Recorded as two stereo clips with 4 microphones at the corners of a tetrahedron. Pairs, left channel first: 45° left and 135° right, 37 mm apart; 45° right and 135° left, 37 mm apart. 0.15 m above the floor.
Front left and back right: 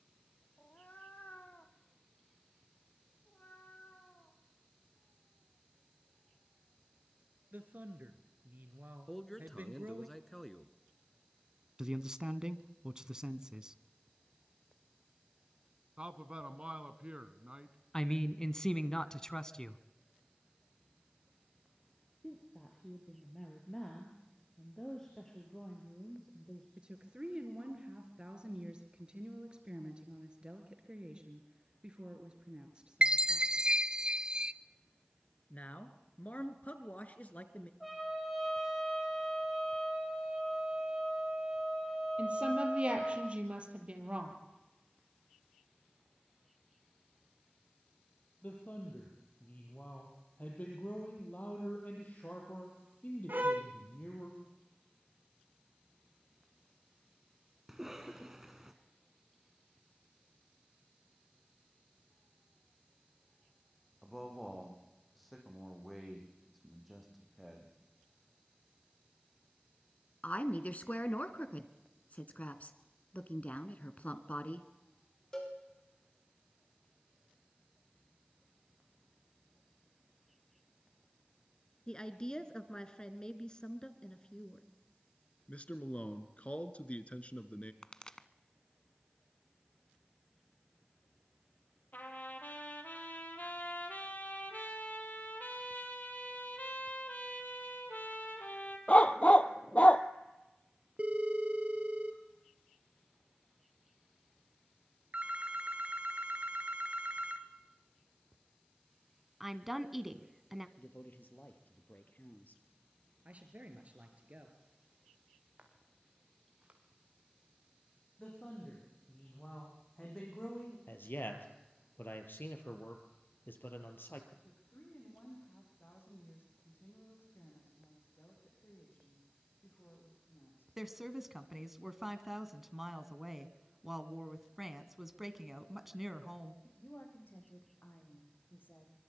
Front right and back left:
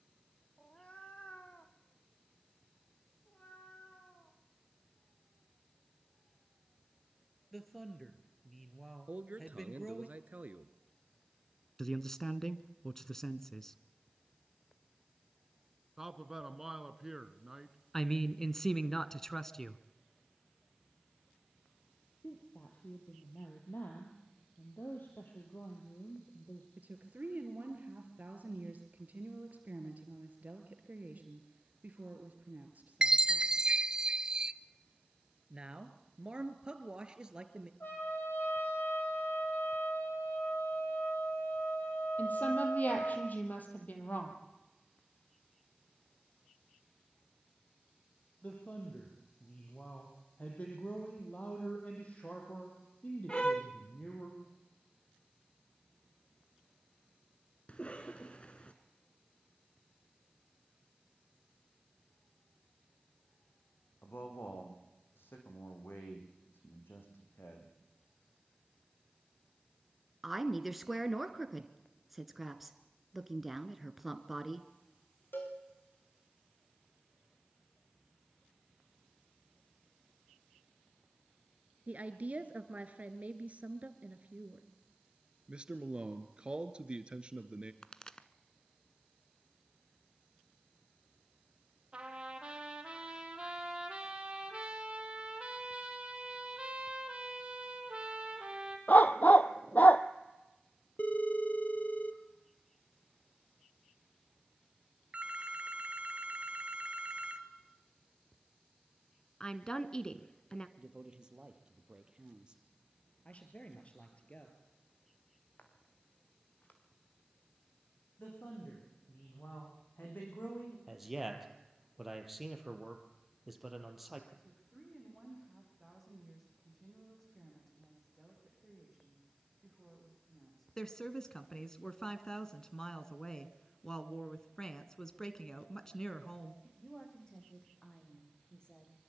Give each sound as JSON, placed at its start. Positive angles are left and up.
{"t": 0.6, "sound": "a cat meowing", "azimuth_deg": 15, "distance_m": 1.5}
{"t": 7.5, "sound": "a man speaking", "azimuth_deg": -135, "distance_m": 2.5}
{"t": 9.1, "sound": "a man speaking", "azimuth_deg": 125, "distance_m": 1.5}
{"t": 11.8, "sound": "a man speaking", "azimuth_deg": -100, "distance_m": 1.1}
{"t": 16.0, "sound": "a man speaking", "azimuth_deg": -155, "distance_m": 1.5}
{"t": 17.9, "sound": "a man speaking", "azimuth_deg": 10, "distance_m": 1.1}
{"t": 22.2, "sound": "a woman speaking", "azimuth_deg": -35, "distance_m": 3.5}
{"t": 26.8, "sound": "a woman speaking", "azimuth_deg": 165, "distance_m": 3.5}
{"t": 33.0, "sound": "a chime", "azimuth_deg": 180, "distance_m": 0.7}
{"t": 35.5, "sound": "a man speaking", "azimuth_deg": 75, "distance_m": 2.5}
{"t": 37.8, "sound": "a trumpet", "azimuth_deg": -45, "distance_m": 5.5}
{"t": 42.2, "sound": "a woman speaking", "azimuth_deg": -80, "distance_m": 5.0}
{"t": 48.4, "sound": "a man speaking", "azimuth_deg": 5, "distance_m": 4.5}
{"t": 53.3, "sound": "a violin", "azimuth_deg": -110, "distance_m": 1.9}
{"t": 57.7, "sound": "a cough", "azimuth_deg": -65, "distance_m": 1.5}
{"t": 64.0, "sound": "a man speaking", "azimuth_deg": -45, "distance_m": 7.0}
{"t": 70.2, "sound": "a woman speaking", "azimuth_deg": 50, "distance_m": 1.5}
{"t": 75.3, "sound": "a cowbell", "azimuth_deg": -30, "distance_m": 8.5}
{"t": 81.9, "sound": "a woman speaking", "azimuth_deg": 105, "distance_m": 2.0}
{"t": 85.5, "sound": "a man speaking", "azimuth_deg": 80, "distance_m": 1.7}
{"t": 87.8, "sound": "a pop", "azimuth_deg": 0, "distance_m": 1.0}
{"t": 91.9, "sound": "a trumpet", "azimuth_deg": 75, "distance_m": 3.5}
{"t": 98.9, "sound": "a dog barking", "azimuth_deg": -10, "distance_m": 1.2}
{"t": 101.0, "sound": "a phone ringing", "azimuth_deg": -85, "distance_m": 2.0}
{"t": 105.1, "sound": "a phone ringing", "azimuth_deg": 180, "distance_m": 2.0}
{"t": 109.4, "sound": "a woman speaking", "azimuth_deg": -60, "distance_m": 1.3}
{"t": 110.8, "sound": "a man speaking", "azimuth_deg": 70, "distance_m": 3.0}
{"t": 113.2, "sound": "a man speaking", "azimuth_deg": -95, "distance_m": 3.0}
{"t": 115.6, "sound": "footsteps", "azimuth_deg": -90, "distance_m": 6.0}
{"t": 118.2, "sound": "a man speaking", "azimuth_deg": -15, "distance_m": 7.5}
{"t": 120.9, "sound": "a man speaking", "azimuth_deg": 50, "distance_m": 3.5}
{"t": 124.3, "sound": "a woman speaking", "azimuth_deg": 40, "distance_m": 9.5}
{"t": 130.8, "sound": "a woman speaking", "azimuth_deg": -65, "distance_m": 1.7}
{"t": 136.6, "sound": "a woman speaking", "azimuth_deg": 20, "distance_m": 7.0}